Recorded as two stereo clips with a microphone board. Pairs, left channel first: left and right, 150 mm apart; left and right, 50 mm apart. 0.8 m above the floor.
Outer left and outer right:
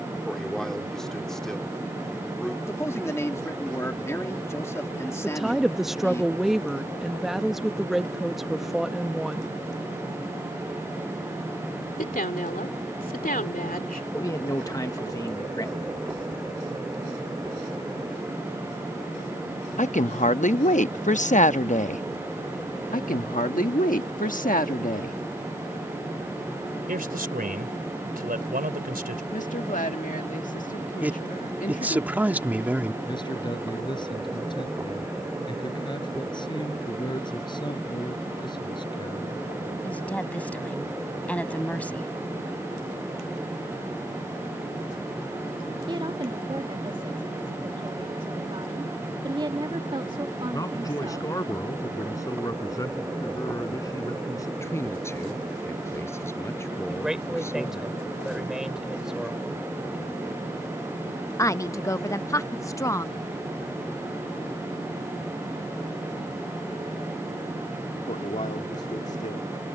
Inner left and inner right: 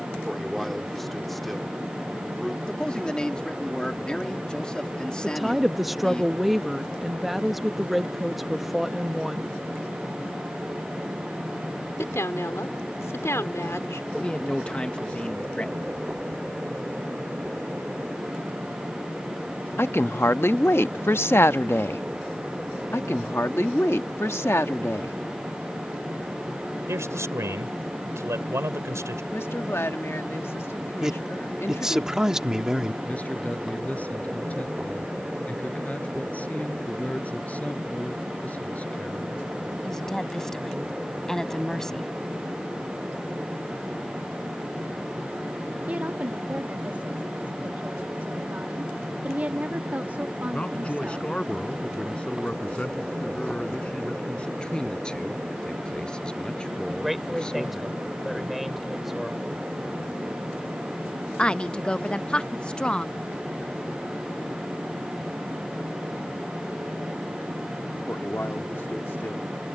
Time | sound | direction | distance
0.2 | a man speaking | 5° left (ahead or behind) | ?
2.7 | a man speaking | 20° left (ahead or behind) | ?
5.2 | a woman speaking | 5° right (ahead or behind) | ?
12.0 | a woman speaking | 70° left (ahead or behind) | ?
14.1 | a man speaking | 25° left (ahead or behind) | ?
19.8 | a woman speaking | 55° left (ahead or behind) | ?
22.9 | a woman speaking | 65° left (ahead or behind) | ?
26.9 | a man speaking | 80° right | ?
29.3 | a woman speaking | 60° left (ahead or behind) | ?
31.0 | a man speaking | 10° right (ahead or behind) | ?
33.0 | a man speaking | 30° left (ahead or behind) | ?
39.8 | a woman speaking | 10° left (ahead or behind) | ?
45.9 | a woman speaking | 35° right (ahead or behind) | ?
50.5 | a man speaking | 25° left (ahead or behind) | ?
54.6 | a man speaking | 15° left (ahead or behind) | ?
56.9 | a man speaking | 5° right (ahead or behind) | ?
61.4 | a woman speaking | 20° left (ahead or behind) | ?
68.1 | a man speaking | 50° left (ahead or behind) | ?